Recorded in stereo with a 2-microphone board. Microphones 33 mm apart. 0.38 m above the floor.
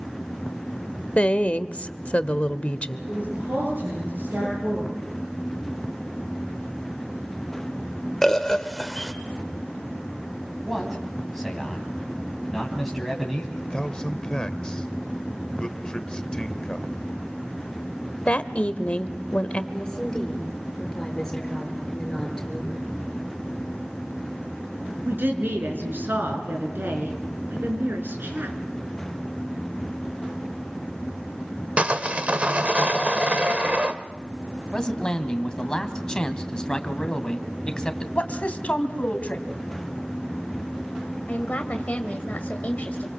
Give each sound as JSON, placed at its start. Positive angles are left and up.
{"t": 1.1, "sound": "a woman speaking", "side_deg": 40, "distance_m": 1.0}
{"t": 3.1, "sound": "a woman speaking", "side_deg": -65, "distance_m": 9.5}
{"t": 8.2, "sound": "a bird", "side_deg": 10, "distance_m": 1.4}
{"t": 10.6, "sound": "a man speaking", "side_deg": 0, "distance_m": 3.0}
{"t": 13.6, "sound": "a man speaking", "side_deg": 25, "distance_m": 1.8}
{"t": 18.3, "sound": "a woman speaking", "side_deg": 40, "distance_m": 1.3}
{"t": 19.7, "sound": "a woman speaking", "side_deg": 20, "distance_m": 7.5}
{"t": 25.1, "sound": "a woman speaking", "side_deg": -70, "distance_m": 5.0}
{"t": 31.8, "sound": "sawing", "side_deg": -40, "distance_m": 1.2}
{"t": 34.7, "sound": "a man speaking", "side_deg": 20, "distance_m": 2.0}
{"t": 38.1, "sound": "a woman speaking", "side_deg": 40, "distance_m": 2.5}
{"t": 41.3, "sound": "a woman speaking", "side_deg": 45, "distance_m": 1.5}